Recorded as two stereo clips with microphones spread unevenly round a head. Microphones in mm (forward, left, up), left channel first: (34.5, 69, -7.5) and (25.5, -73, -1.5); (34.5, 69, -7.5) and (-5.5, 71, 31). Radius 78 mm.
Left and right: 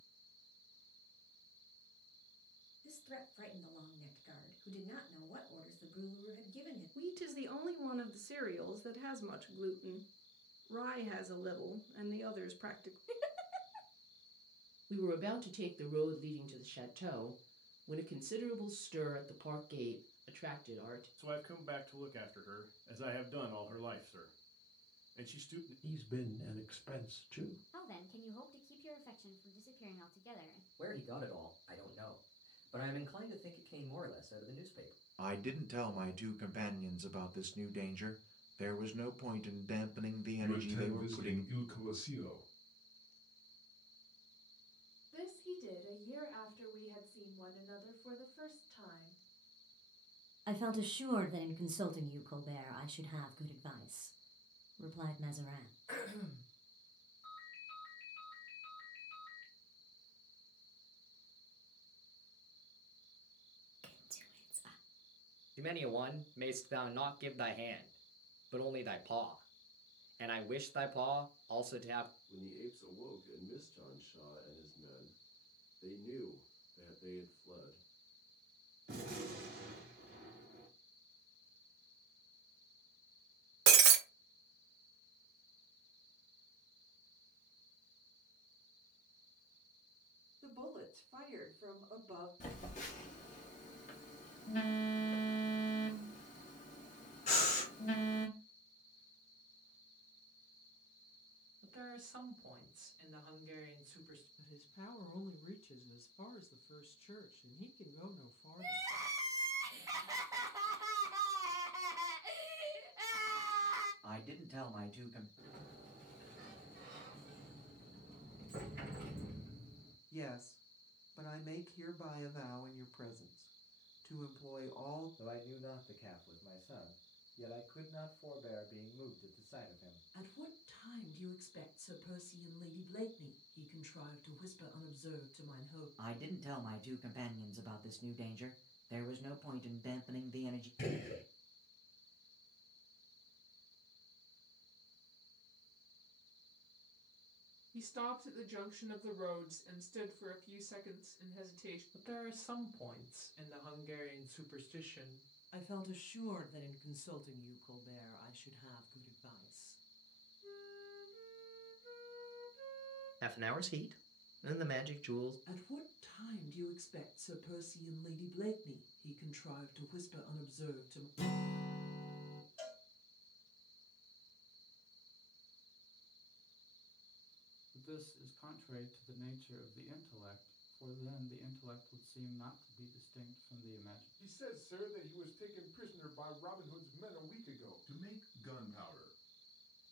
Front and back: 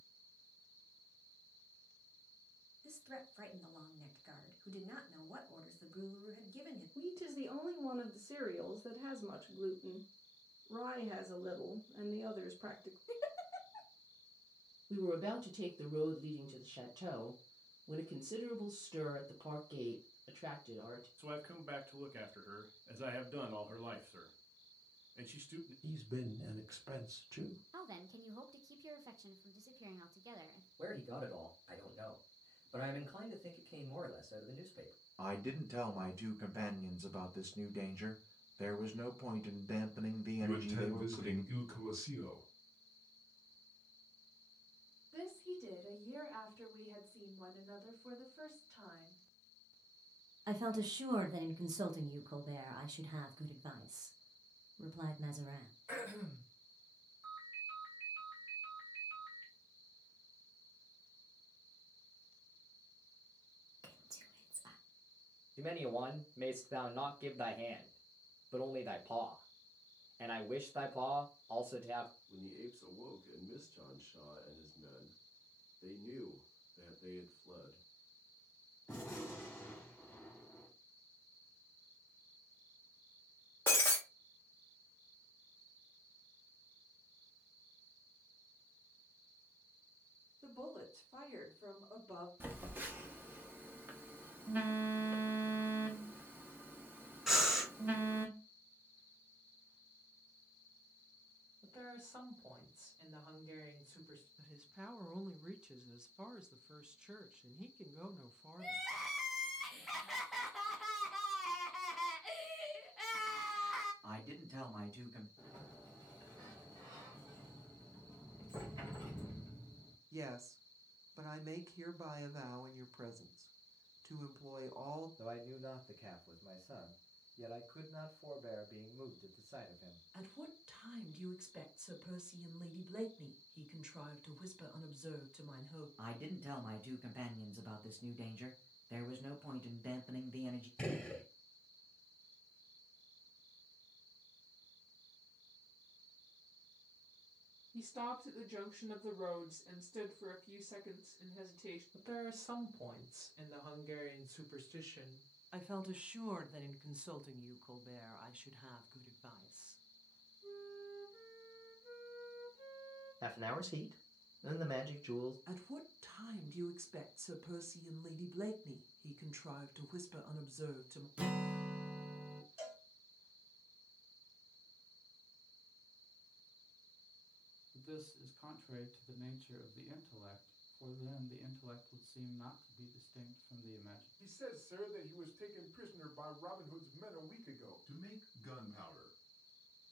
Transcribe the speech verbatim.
This threat frightened the long-necked guard, who did not know what orders the Brulur had given him. Wheat is the only one of the cereals that has much gluten. Rye has a little, and the others practically. We were about to take the road leading to the chateau when a considerable stir at the park gate attracted Art. So I've come back to look after her, as I have done all her life, sir. And she stooped. He's been an expense, too. How then can you hope to keep your affection from disappearing altogether? Where he got it all, I don't know. But I'm inclined to think it came more or less out of the newspaper. I didn't tell my two companions about this new danger. There was no point in dampening the energy they were putting. Il Coloseo. This he did a year after we had seen one another for the first time. I felt assured that in consulting you, Colbert, I should have good advice, replied Mazarin. To many a one mayst thou not give thy hand, but only thy paw. And I wish thy paw also to have... When the apes awoke and missed John Shaw and his men, they knew that they had fled. The bullets fired from above... But there are some points in the Hungarian superstition. But his power only reaches as far as the first church, and he can go no farther. I didn't tell my two com- Yes, but I make hereby a vow in your presence to employ all... Though I knew not the calf was my son, yet I could not forbear being moved at the sight of him. At what time do you expect Sir Percy and Lady Blakeney? He contrived to whisper unobserved to mine hope. I didn't tell my two companions about this new danger. There was no point in dampening the energy... He stopped at the junction of the roads and stood for a few seconds in hesitation. But there are some points in the Hungarian superstition. I felt assured that in consulting you, Colbert, I should have good advice. Half an hour's heat, and the magic jewels. At what time do you expect Sir Percy and Lady Blakeney? He contrived to whisper unobserved to... This is contrary to the nature of the intellect, for then the intellect would seem not to be distinct from the imagination. He says, sir, that he was taken prisoner by Robin Hood's men a week ago. To make gunpowder.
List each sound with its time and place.
2.8 s a woman speaking: 125° left, 1.6 m
7.0 s a woman speaking: 110° right, 0.6 m
13.1 s a giggle: straight ahead, 0.6 m
14.9 s a woman speaking: 130° right, 0.5 m
21.2 s a man speaking: 85° right, 0.6 m
25.8 s a man speaking: 150° left, 0.8 m
27.7 s a woman speaking: 155° left, 0.6 m
30.8 s a man speaking: 165° right, 1.2 m
35.2 s a man speaking: 110° right, 0.6 m
40.4 s a man speaking: 160° left, 2.5 m
45.1 s a woman speaking: 160° left, 2 m
50.5 s a woman speaking: 155° right, 0.5 m
55.9 s throat clearing: 160° left, 2.5 m
57.2 s a ringtone: 155° left, 1.9 m
63.8 s whispering: 140° right, 0.7 m
65.6 s a man speaking: 95° right, 0.5 m
72.3 s a man speaking: 155° left, 1.9 m
78.9 s a gunshot: 110° right, 1.3 m
83.7 s breaking glass: 85° right, 0.6 m
90.4 s a woman speaking: 160° right, 2 m
92.4 s a phone buzzing: 135° left, 1.0 m
97.3 s breathing: 130° left, 1.5 m
101.6 s a woman speaking: 120° right, 1.3 m
104.4 s a woman speaking: 55° left, 0.6 m
108.6 s crying: 30° right, 0.7 m
114.0 s a man speaking: straight behind, 1.7 m
115.4 s a sliding door: 135° right, 1.7 m
120.1 s a woman speaking: 135° left, 0.6 m
125.2 s a man speaking: 140° left, 0.9 m
130.1 s a woman speaking: 85° left, 1.3 m
136.0 s a man speaking: 60° right, 0.6 m
140.8 s a gunshot: 75° left, 1.3 m
147.7 s a woman speaking: 130° right, 0.9 m
151.9 s a woman speaking: 175° right, 0.9 m
155.5 s a woman speaking: 75° left, 0.7 m
160.4 s a flute: 135° right, 1.9 m
163.2 s a man speaking: 115° right, 0.5 m
165.5 s a woman speaking: 135° left, 0.8 m
171.2 s a guitar: 145° left, 0.7 m
172.6 s a cowbell: 170° left, 2 m
177.7 s a man speaking: 15° left, 0.9 m
184.2 s a man speaking: 150° left, 1.7 m
187.9 s a man speaking: 160° left, 2.5 m